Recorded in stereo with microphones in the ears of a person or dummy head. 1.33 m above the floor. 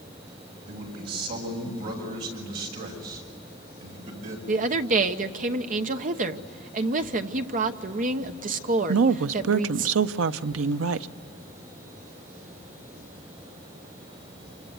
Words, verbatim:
They would be sullen brothers in distress. The other day there came an angel hither, and with him he brought the ring of discord. Nor was Bertram breeds... so far from being right.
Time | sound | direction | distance
0.7 | a man speaking | 55° right (ahead or behind) | 7 m
4.5 | a woman speaking | 40° right (ahead or behind) | 1.0 m
8.9 | a woman speaking | 85° right | 0.6 m